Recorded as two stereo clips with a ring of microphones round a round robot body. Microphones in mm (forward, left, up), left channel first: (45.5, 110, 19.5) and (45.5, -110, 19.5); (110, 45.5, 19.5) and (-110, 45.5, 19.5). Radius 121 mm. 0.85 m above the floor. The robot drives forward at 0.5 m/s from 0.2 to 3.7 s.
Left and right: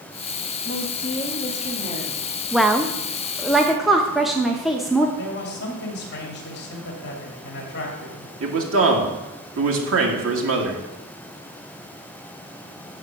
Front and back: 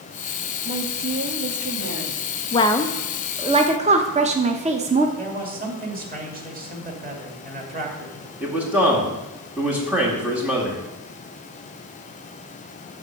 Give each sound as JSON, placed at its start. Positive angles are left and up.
{"t": 0.7, "sound": "a woman speaking", "azimuth_deg": 135, "distance_m": 1.2}
{"t": 2.5, "sound": "a woman speaking", "azimuth_deg": 0, "distance_m": 0.7}
{"t": 5.2, "sound": "a man speaking", "azimuth_deg": 135, "distance_m": 2.5}
{"t": 8.4, "sound": "a man speaking", "azimuth_deg": -95, "distance_m": 1.8}